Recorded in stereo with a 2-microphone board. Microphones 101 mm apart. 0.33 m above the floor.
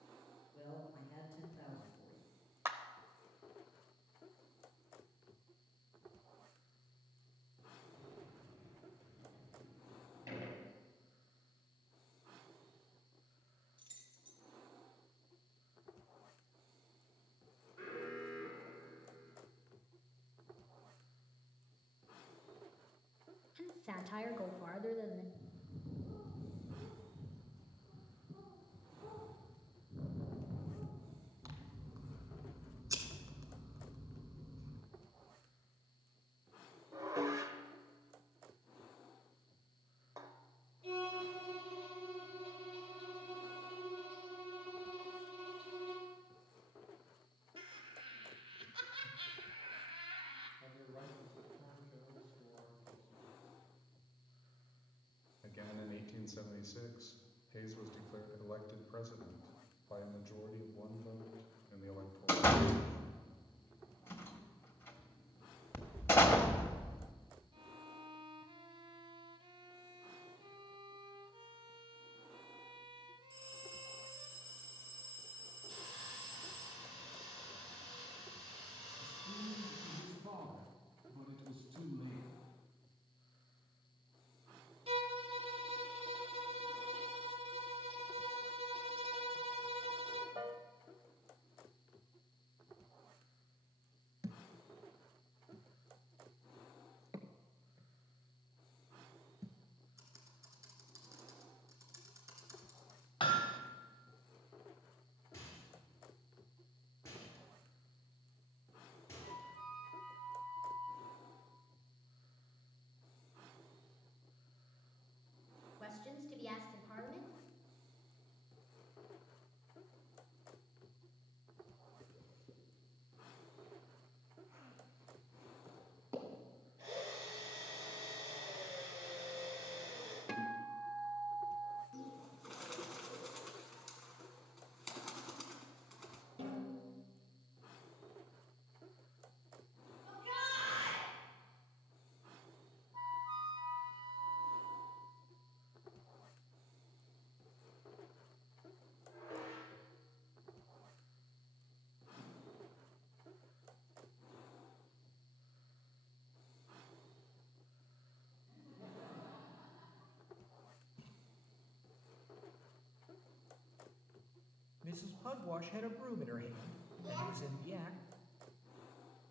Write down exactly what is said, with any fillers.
Well, I had ten thousand for you. Can satire go farther than... Again, in eighteen seventy-six, Hayes was declared elected president by a majority of one vote in the electoral college. His father, but it was too late. Questions to be asked in Parliament? Missus Pugwash had a broom in her hand, and was in the act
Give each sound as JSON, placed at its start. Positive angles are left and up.
{"t": 0.5, "sound": "a woman speaking", "side_deg": 20, "distance_m": 5.0}
{"t": 2.6, "sound": "a clap", "side_deg": -25, "distance_m": 0.8}
{"t": 7.9, "sound": "a sliding door", "side_deg": -35, "distance_m": 6.5}
{"t": 13.8, "sound": "keys jangling", "side_deg": -55, "distance_m": 1.6}
{"t": 17.8, "sound": "an alarm", "side_deg": 20, "distance_m": 6.5}
{"t": 23.6, "sound": "a woman speaking", "side_deg": -5, "distance_m": 1.0}
{"t": 25.3, "sound": "a bird", "side_deg": -30, "distance_m": 2.5}
{"t": 31.4, "sound": "scissors", "side_deg": -35, "distance_m": 1.1}
{"t": 36.9, "sound": "dishes clattering", "side_deg": -30, "distance_m": 0.7}
{"t": 40.8, "sound": "a violin", "side_deg": -65, "distance_m": 4.0}
{"t": 47.6, "sound": "laughter", "side_deg": -60, "distance_m": 2.0}
{"t": 50.6, "sound": "a man speaking", "side_deg": -15, "distance_m": 5.0}
{"t": 55.4, "sound": "a man speaking", "side_deg": 35, "distance_m": 1.7}
{"t": 62.3, "sound": "a door slam", "side_deg": 25, "distance_m": 1.3}
{"t": 67.5, "sound": "a violin", "side_deg": -55, "distance_m": 0.6}
{"t": 73.3, "sound": "a bell", "side_deg": -25, "distance_m": 2.5}
{"t": 75.7, "sound": "sawing", "side_deg": 5, "distance_m": 6.0}
{"t": 79.0, "sound": "a man speaking", "side_deg": -60, "distance_m": 2.0}
{"t": 84.9, "sound": "a violin", "side_deg": -70, "distance_m": 1.3}
{"t": 90.3, "sound": "a piano", "side_deg": -35, "distance_m": 1.0}
{"t": 94.2, "sound": "a thud", "side_deg": -35, "distance_m": 0.7}
{"t": 100.0, "sound": "typing on a keyboard", "side_deg": -30, "distance_m": 1.7}
{"t": 103.2, "sound": "hammering", "side_deg": 55, "distance_m": 1.6}
{"t": 105.3, "sound": "a rattle", "side_deg": 25, "distance_m": 3.5}
{"t": 109.2, "sound": "a flute", "side_deg": 0, "distance_m": 4.5}
{"t": 115.8, "sound": "a woman speaking", "side_deg": 0, "distance_m": 1.5}
{"t": 122.0, "sound": "a zipper", "side_deg": -25, "distance_m": 2.0}
{"t": 126.8, "sound": "a drill", "side_deg": -30, "distance_m": 6.0}
{"t": 130.3, "sound": "a guitar", "side_deg": 0, "distance_m": 1.2}
{"t": 131.9, "sound": "a bird", "side_deg": 0, "distance_m": 1.7}
{"t": 136.4, "sound": "a snare drum", "side_deg": -70, "distance_m": 4.0}
{"t": 140.1, "sound": "a shout", "side_deg": -65, "distance_m": 3.0}
{"t": 142.9, "sound": "a flute", "side_deg": -45, "distance_m": 1.3}
{"t": 149.1, "sound": "dishes clattering", "side_deg": 25, "distance_m": 4.0}
{"t": 152.1, "sound": "a microwave", "side_deg": -65, "distance_m": 3.0}
{"t": 158.5, "sound": "laughter", "side_deg": -30, "distance_m": 2.0}
{"t": 161.0, "sound": "a splash", "side_deg": 60, "distance_m": 1.8}
{"t": 164.8, "sound": "a man speaking", "side_deg": -20, "distance_m": 1.0}
{"t": 167.0, "sound": "a child speaking", "side_deg": -45, "distance_m": 2.0}